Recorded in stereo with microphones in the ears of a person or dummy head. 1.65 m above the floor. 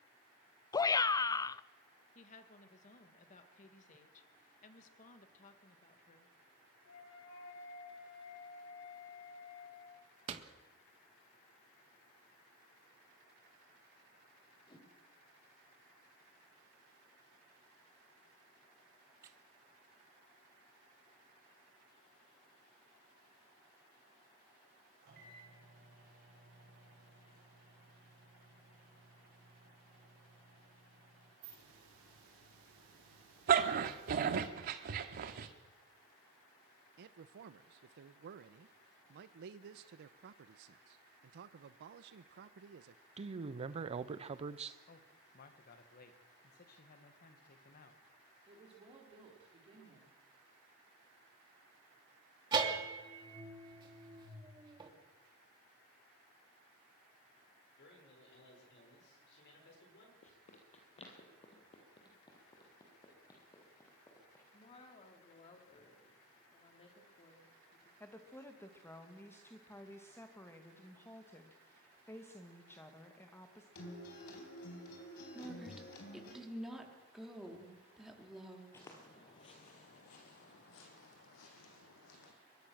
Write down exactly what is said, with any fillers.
Hoo-yah! He had one of his own about Katie's age and was fond of talking about her. Reformers, if there were any, might lay this to their property sense and talk of abolishing property as a... Do you remember Elbert Hubbard's? Oh, Martha got up late and said she had no time to take them out. It was well built to begin with. During Luella's illness, she manifested wonders. At the foot of the throne, these two parties separated and halted, facing each other at opposite... Margaret, it did not go, that love.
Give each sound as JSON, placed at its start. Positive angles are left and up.
{"t": 0.7, "sound": "a shout", "side_deg": 25, "distance_m": 0.6}
{"t": 2.1, "sound": "a woman speaking", "side_deg": 40, "distance_m": 2.5}
{"t": 6.8, "sound": "a flute", "side_deg": 80, "distance_m": 3.0}
{"t": 10.3, "sound": "a door slam", "side_deg": -35, "distance_m": 1.8}
{"t": 14.7, "sound": "a whoosh", "side_deg": 30, "distance_m": 4.0}
{"t": 19.2, "sound": "a squeak", "side_deg": -15, "distance_m": 1.1}
{"t": 25.0, "sound": "a microwave", "side_deg": -55, "distance_m": 8.5}
{"t": 31.4, "sound": "a hiss", "side_deg": -80, "distance_m": 3.0}
{"t": 33.5, "sound": "a dog barking", "side_deg": -40, "distance_m": 1.4}
{"t": 37.0, "sound": "a man speaking", "side_deg": -55, "distance_m": 0.9}
{"t": 43.2, "sound": "a man speaking", "side_deg": -35, "distance_m": 0.9}
{"t": 44.9, "sound": "a man speaking", "side_deg": 50, "distance_m": 2.0}
{"t": 48.5, "sound": "a woman speaking", "side_deg": -30, "distance_m": 4.5}
{"t": 52.5, "sound": "a bell", "side_deg": -25, "distance_m": 3.5}
{"t": 57.8, "sound": "a man speaking", "side_deg": 65, "distance_m": 7.0}
{"t": 60.2, "sound": "running footsteps", "side_deg": 40, "distance_m": 3.5}
{"t": 64.5, "sound": "a woman speaking", "side_deg": 35, "distance_m": 3.5}
{"t": 68.0, "sound": "a woman speaking", "side_deg": 10, "distance_m": 2.0}
{"t": 73.8, "sound": "a guitar", "side_deg": 55, "distance_m": 4.0}
{"t": 75.3, "sound": "a woman speaking", "side_deg": -5, "distance_m": 4.5}
{"t": 78.7, "sound": "footsteps", "side_deg": 15, "distance_m": 2.0}